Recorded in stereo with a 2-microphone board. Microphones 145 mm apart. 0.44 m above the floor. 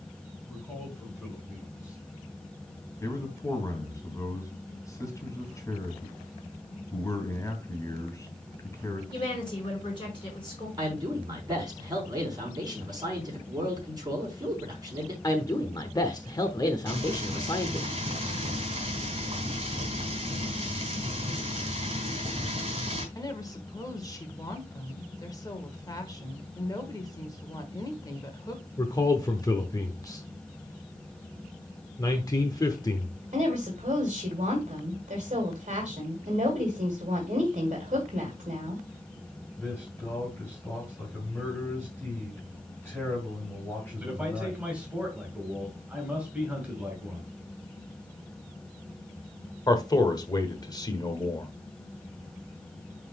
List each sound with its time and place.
0.5 s a man speaking: 10° left (ahead or behind), 5 m; by 2.0 s 20° left (ahead or behind), 5 m
3.0 s a man speaking: 20° left (ahead or behind), 3 m
9.1 s a woman speaking: 35° left (ahead or behind), 5.5 m
10.8 s a man speaking: 30° right (ahead or behind), 4 m
15.2 s a man speaking: 25° left (ahead or behind), 1.0 m
16.9 s frying: 45° right (ahead or behind), 3.5 m
23.1 s a woman speaking: 25° left (ahead or behind), 1.6 m
28.8 s a man speaking: 25° left (ahead or behind), 0.9 m
33.3 s a woman speaking: 50° right (ahead or behind), 2 m
39.6 s a man speaking: 10° left (ahead or behind), 3 m
44.0 s a man speaking: 10° right (ahead or behind), 2.5 m
49.7 s a man speaking: 30° left (ahead or behind), 1.3 m